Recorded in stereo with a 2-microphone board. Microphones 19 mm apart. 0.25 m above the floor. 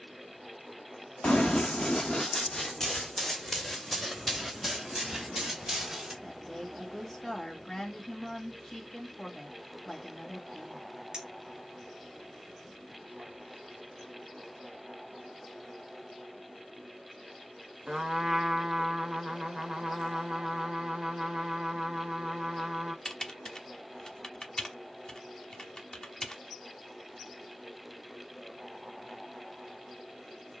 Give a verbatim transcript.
Say Eagle Star branded him on cheek and forehead like another king.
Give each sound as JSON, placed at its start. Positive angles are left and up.
{"t": 1.2, "sound": "running footsteps", "side_deg": 80, "distance_m": 0.9}
{"t": 6.2, "sound": "a woman speaking", "side_deg": 20, "distance_m": 2.0}
{"t": 11.1, "sound": "a clink", "side_deg": -25, "distance_m": 2.5}
{"t": 17.9, "sound": "a trumpet", "side_deg": -20, "distance_m": 1.8}
{"t": 23.1, "sound": "typing on a keyboard", "side_deg": 30, "distance_m": 1.0}